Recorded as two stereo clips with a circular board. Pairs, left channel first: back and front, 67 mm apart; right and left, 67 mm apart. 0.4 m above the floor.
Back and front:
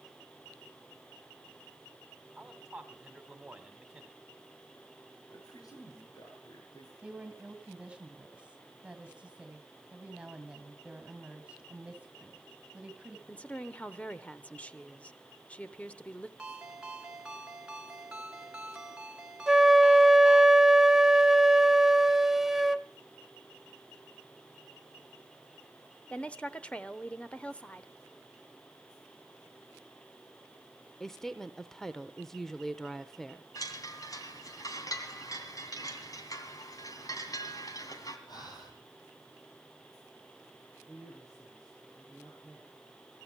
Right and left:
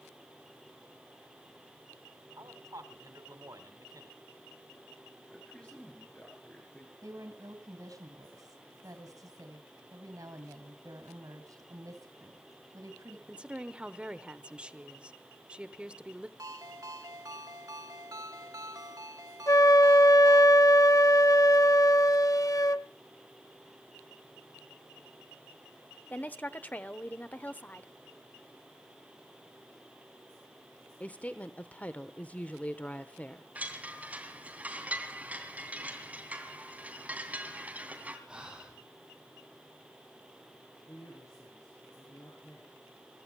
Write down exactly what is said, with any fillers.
I want to talk with Hendrik Lemoyne and McKinnon. But she's a new doctor. They were in ill-conditioned ways. That is to say, every now and then there emerged a mystery. But he could... Considering how very handsome she is, she appears to be lit... Then they struck a trail leading up a hillside. A statement of title is usually a dry affair.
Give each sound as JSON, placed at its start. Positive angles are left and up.
{"t": 2.4, "sound": "a man speaking", "azimuth_deg": 80, "distance_m": 2.5}
{"t": 5.3, "sound": "a man speaking", "azimuth_deg": -160, "distance_m": 9.0}
{"t": 7.0, "sound": "a woman speaking", "azimuth_deg": 75, "distance_m": 2.5}
{"t": 13.3, "sound": "a woman speaking", "azimuth_deg": 140, "distance_m": 1.0}
{"t": 16.4, "sound": "a ringtone", "azimuth_deg": 80, "distance_m": 1.7}
{"t": 19.5, "sound": "a flute", "azimuth_deg": -85, "distance_m": 0.5}
{"t": 26.1, "sound": "a woman speaking", "azimuth_deg": -125, "distance_m": 0.9}
{"t": 31.0, "sound": "a woman speaking", "azimuth_deg": -105, "distance_m": 1.0}
{"t": 33.5, "sound": "a chime", "azimuth_deg": 155, "distance_m": 2.5}
{"t": 38.3, "sound": "breathing", "azimuth_deg": 165, "distance_m": 4.0}
{"t": 40.9, "sound": "a man speaking", "azimuth_deg": -135, "distance_m": 8.5}